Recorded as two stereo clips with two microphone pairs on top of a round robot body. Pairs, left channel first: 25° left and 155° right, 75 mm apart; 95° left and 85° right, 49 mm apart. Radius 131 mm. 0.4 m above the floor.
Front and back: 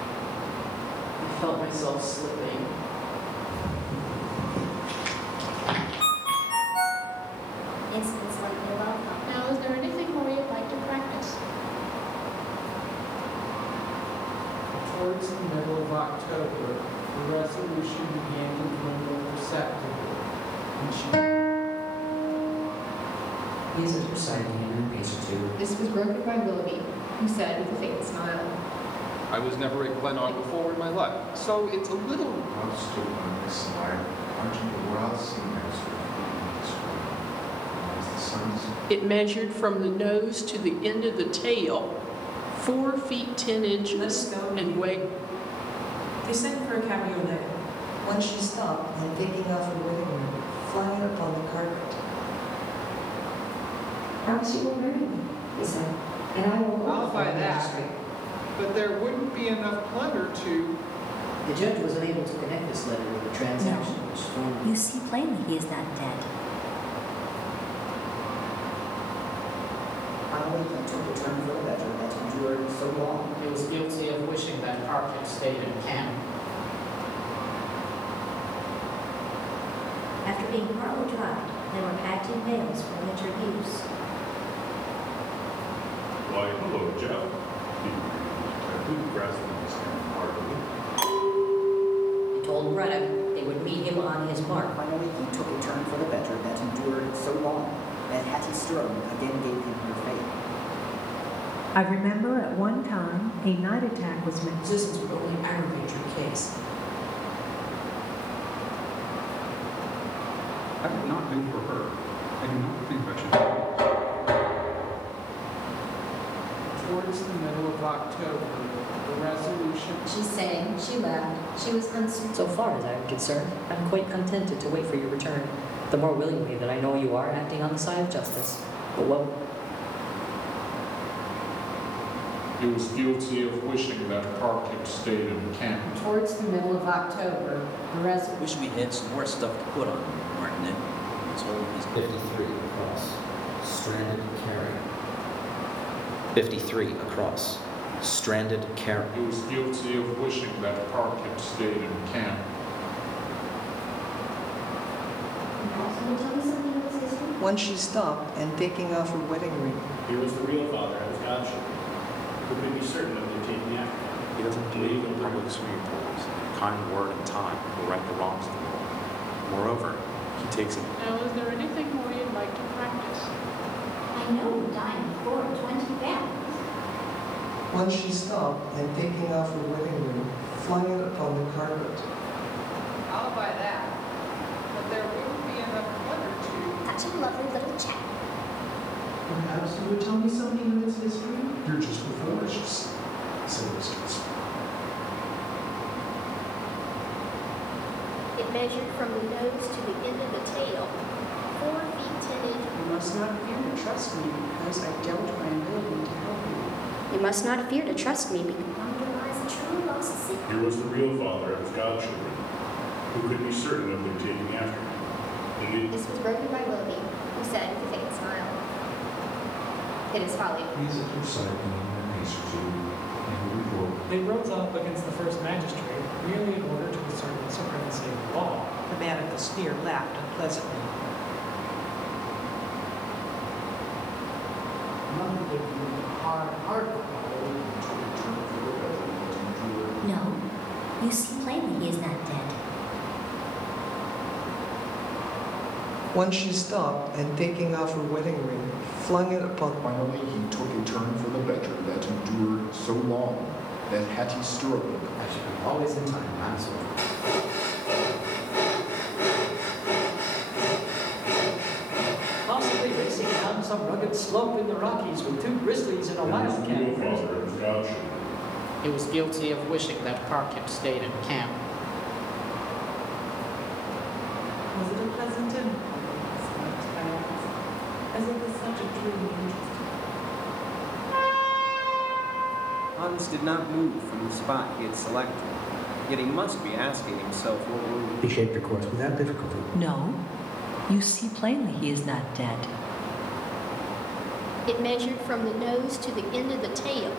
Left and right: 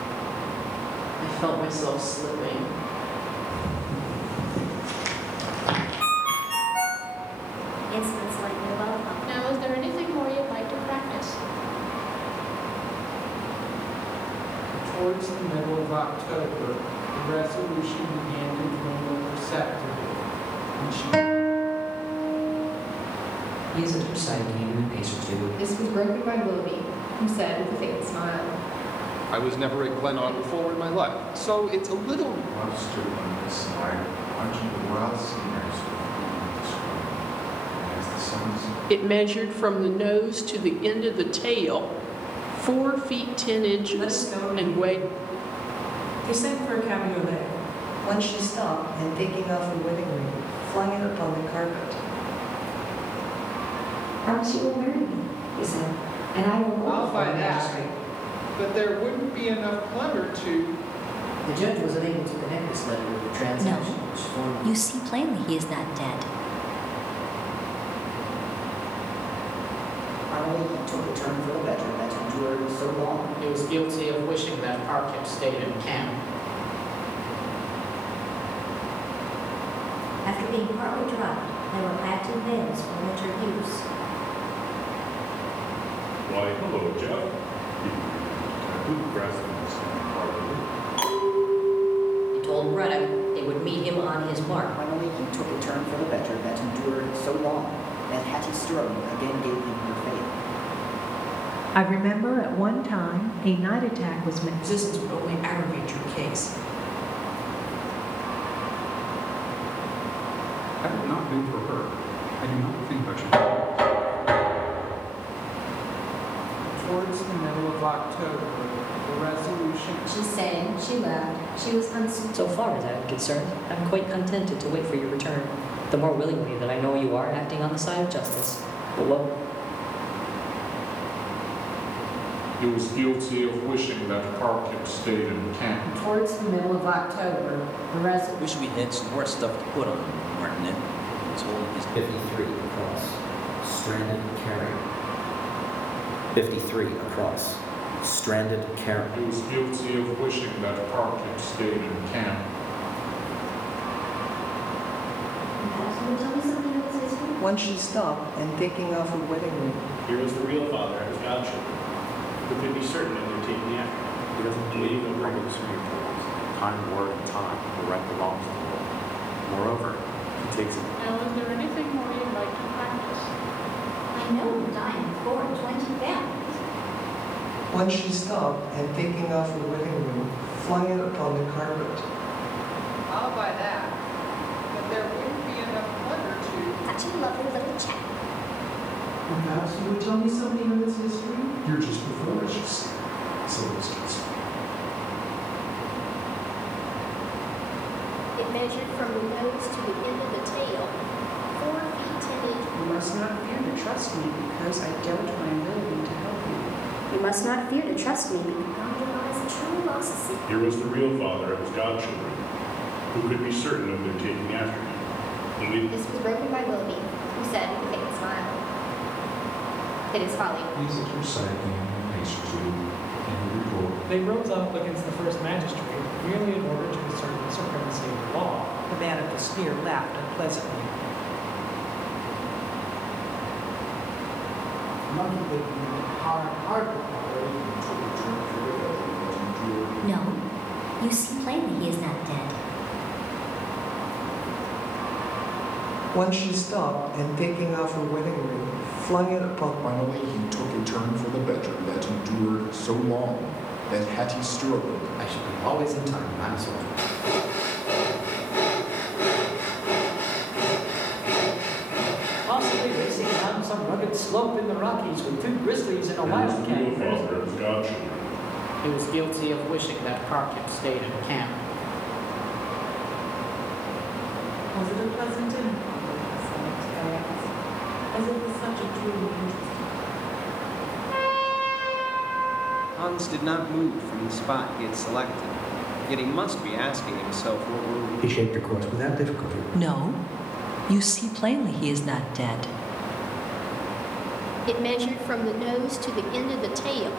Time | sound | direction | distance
1.2 | a woman speaking | 20° right | 1.2 m
3.5 | footsteps | 100° right | 3.5 m
6.0 | a ringtone | 30° left | 1.4 m
7.9 | a woman speaking | 30° left | 1.7 m
9.3 | a woman speaking | 150° right | 1.6 m
14.7 | a woman speaking | 10° left | 2.5 m
21.1 | a guitar | 5° left | 1.1 m
23.7 | a man speaking | 35° right | 3 m
25.6 | a woman speaking | 105° right | 2.5 m
29.3 | a man speaking | 55° right | 1.0 m
32.5 | a man speaking | 95° right | 2.5 m
38.9 | a woman speaking | 85° right | 0.9 m
44.0 | a woman speaking | 120° right | 2.5 m
48.0 | a woman speaking | 20° left | 2.5 m
54.3 | a woman speaking | 25° right | 3.5 m
56.9 | a woman speaking | straight behind | 1.6 m
61.5 | a man speaking | 60° right | 3.5 m
63.6 | a woman speaking | 25° right | 0.8 m
70.3 | a man speaking | 30° right | 3 m
73.4 | a man speaking | 25° right | 2.5 m
80.2 | a woman speaking | 55° right | 3 m
86.3 | a man speaking | 85° right | 1.7 m
91.0 | a clink | 170° left | 1.6 m
92.3 | a man speaking | 130° right | 1.9 m
94.8 | a man speaking | 25° left | 1.4 m
101.8 | a woman speaking | 10° right | 0.8 m
104.6 | a woman speaking | 5° left | 2.5 m
110.8 | a man speaking | 120° right | 1.5 m
113.3 | knocking | 15° left | 3.5 m
116.7 | a woman speaking | 75° right | 1.9 m
120.1 | a woman speaking | 100° right | 2.5 m
122.3 | a man speaking | 170° right | 1.4 m
128.2 | a dropped coin | 50° right | 1.2 m
132.6 | a man speaking | 65° right | 2.5 m
135.8 | a woman speaking | 100° right | 3 m
138.4 | a man speaking | 75° right | 1.1 m
141.9 | a man speaking | 35° left | 2 m
146.4 | a man speaking | 115° left | 0.9 m
149.1 | a man speaking | 70° right | 2 m
155.6 | a woman speaking | 10° left | 3 m
157.4 | a woman speaking | 150° left | 0.8 m
160.1 | a man speaking | 35° right | 3.5 m
164.4 | a man speaking | 145° left | 0.9 m
171.0 | a woman speaking | 170° left | 1.2 m
174.1 | a woman speaking | 90° right | 2 m
177.7 | a woman speaking | 10° left | 4 m
183.1 | a woman speaking | 60° right | 1.7 m
186.8 | a woman speaking | 65° left | 1.1 m
189.3 | a woman speaking | 75° right | 4 m
191.7 | a man speaking | 90° right | 4 m
198.4 | a woman speaking | 80° left | 1.2 m
202.8 | a woman speaking | 55° right | 1.8 m
207.1 | a woman speaking | 125° left | 1.0 m
208.8 | a woman speaking | 70° right | 3 m
210.5 | a man speaking | 35° right | 2.5 m
215.9 | a woman speaking | 115° right | 1.5 m
220.7 | a man speaking | 10° right | 1.8 m
224.1 | a man speaking | 115° right | 1.7 m
228.9 | a man speaking | 80° right | 1.2 m
235.1 | a woman speaking | 95° right | 1.7 m
237.1 | a man speaking | 70° right | 4 m
240.0 | a woman speaking | 100° right | 1.5 m
246.1 | a woman speaking | 140° left | 0.9 m
249.8 | a man speaking | 125° right | 1.5 m
255.2 | a man speaking | 20° right | 1.8 m
257.0 | breathing | 55° left | 1.2 m
262.5 | a man speaking | 105° right | 1.9 m
266.2 | a man speaking | 20° right | 1.9 m
268.8 | a man speaking | 125° left | 1.2 m
274.7 | a woman speaking | 105° right | 2.5 m
281.1 | a trumpet | 25° left | 3.5 m
283.0 | a man speaking | 165° right | 0.9 m
288.2 | a man speaking | 160° right | 1.5 m
289.7 | a woman speaking | 40° right | 0.8 m
294.7 | a woman speaking | 90° right | 0.8 m